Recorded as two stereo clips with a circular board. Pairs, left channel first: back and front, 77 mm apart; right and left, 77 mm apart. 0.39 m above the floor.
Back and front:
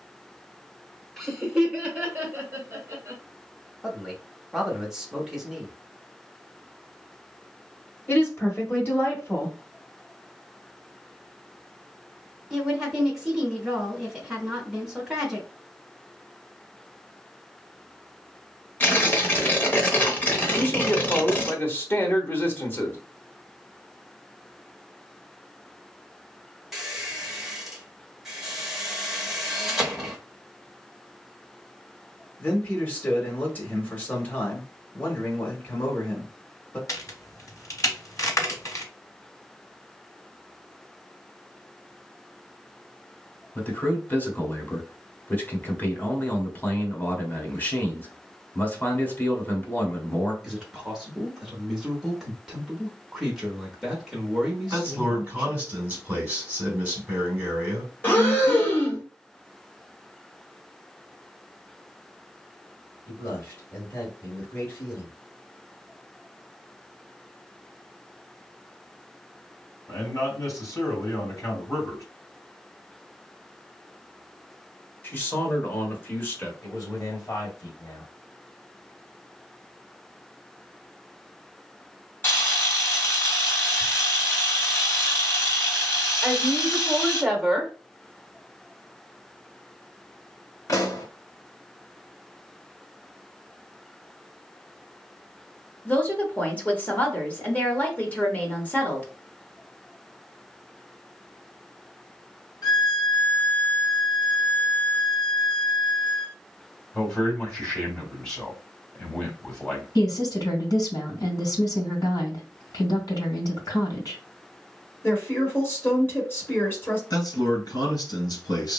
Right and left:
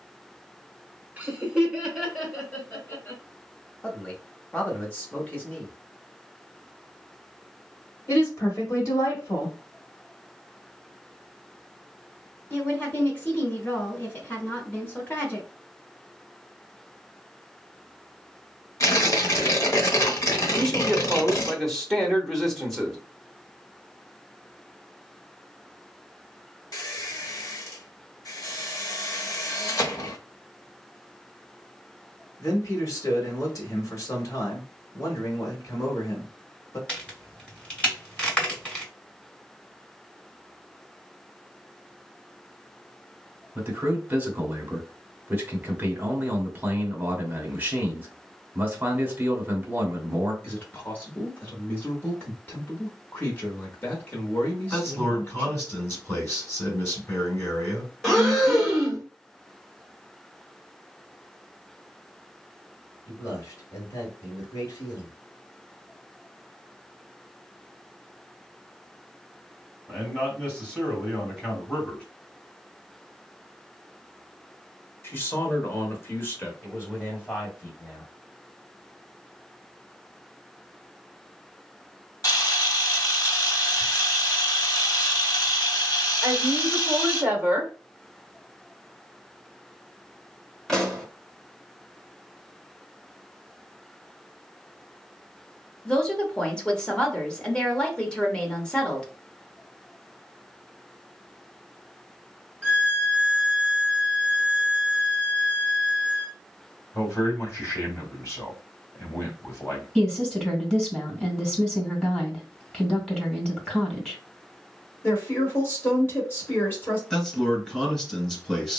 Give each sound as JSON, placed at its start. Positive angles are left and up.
{"t": 1.2, "sound": "laughter", "azimuth_deg": 100, "distance_m": 1.1}
{"t": 3.8, "sound": "a man speaking", "azimuth_deg": -75, "distance_m": 1.0}
{"t": 8.1, "sound": "a woman speaking", "azimuth_deg": -125, "distance_m": 1.4}
{"t": 12.5, "sound": "a woman speaking", "azimuth_deg": -80, "distance_m": 0.9}
{"t": 18.8, "sound": "tearing paper", "azimuth_deg": -120, "distance_m": 0.8}
{"t": 20.5, "sound": "a man speaking", "azimuth_deg": -170, "distance_m": 0.9}
{"t": 26.7, "sound": "a squeak", "azimuth_deg": -85, "distance_m": 0.7}
{"t": 32.4, "sound": "a man speaking", "azimuth_deg": -115, "distance_m": 1.3}
{"t": 36.9, "sound": "a crack", "azimuth_deg": -155, "distance_m": 2.0}
{"t": 43.5, "sound": "a man speaking", "azimuth_deg": 135, "distance_m": 1.0}
{"t": 50.4, "sound": "a man speaking", "azimuth_deg": -85, "distance_m": 0.8}
{"t": 54.7, "sound": "a man speaking", "azimuth_deg": -55, "distance_m": 1.7}
{"t": 58.0, "sound": "breathing", "azimuth_deg": -170, "distance_m": 1.5}
{"t": 63.1, "sound": "a man speaking", "azimuth_deg": -125, "distance_m": 1.7}
{"t": 69.9, "sound": "a man speaking", "azimuth_deg": -160, "distance_m": 2.0}
{"t": 75.0, "sound": "a man speaking", "azimuth_deg": -130, "distance_m": 1.0}
{"t": 76.6, "sound": "a man speaking", "azimuth_deg": -145, "distance_m": 1.9}
{"t": 82.2, "sound": "a camera shutter", "azimuth_deg": -120, "distance_m": 1.9}
{"t": 86.2, "sound": "a woman speaking", "azimuth_deg": 85, "distance_m": 1.0}
{"t": 90.7, "sound": "a pop", "azimuth_deg": -175, "distance_m": 1.0}
{"t": 95.8, "sound": "a woman speaking", "azimuth_deg": -150, "distance_m": 0.9}
{"t": 102.6, "sound": "a violin", "azimuth_deg": -160, "distance_m": 1.5}
{"t": 106.9, "sound": "a man speaking", "azimuth_deg": -105, "distance_m": 1.7}
{"t": 110.0, "sound": "a woman speaking", "azimuth_deg": -165, "distance_m": 1.8}
{"t": 115.0, "sound": "a woman speaking", "azimuth_deg": -135, "distance_m": 1.2}
{"t": 117.1, "sound": "a man speaking", "azimuth_deg": -170, "distance_m": 1.9}